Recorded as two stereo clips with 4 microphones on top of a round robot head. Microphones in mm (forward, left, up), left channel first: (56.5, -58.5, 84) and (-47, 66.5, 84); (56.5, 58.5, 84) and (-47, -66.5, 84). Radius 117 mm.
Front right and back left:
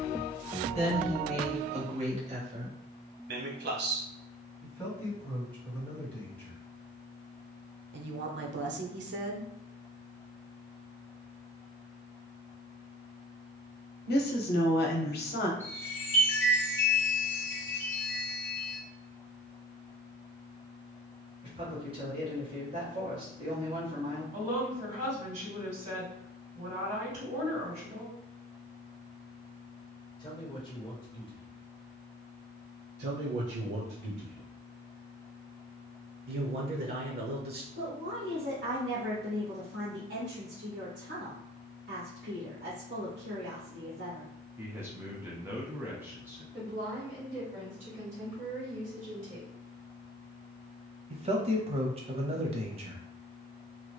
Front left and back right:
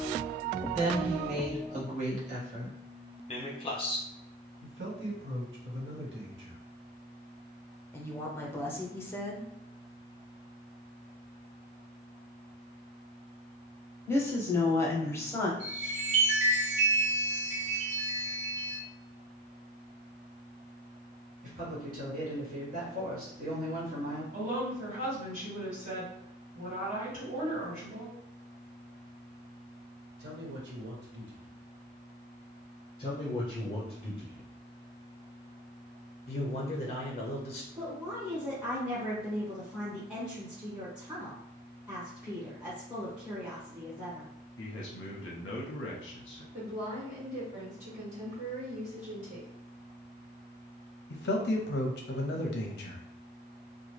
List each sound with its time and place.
0.7 s a woman speaking: 175° right, 1.1 m
3.3 s a man speaking: 110° left, 0.8 m
4.6 s a man speaking: 130° right, 1.2 m
7.9 s a woman speaking: 130° left, 0.6 m
14.1 s a woman speaking: 25° right, 0.8 m
15.6 s a chime: 130° right, 1.0 m
21.4 s a man speaking: 170° right, 1.6 m
24.3 s a woman speaking: 175° right, 2.0 m
30.2 s a man speaking: 115° right, 1.1 m
33.0 s a man speaking: 110° left, 0.6 m
36.3 s a man speaking: 105° left, 0.5 m
37.8 s a woman speaking: 145° left, 1.0 m
44.6 s a man speaking: 55° left, 0.7 m
46.5 s a woman speaking: straight behind, 1.8 m
51.1 s a man speaking: 75° left, 0.5 m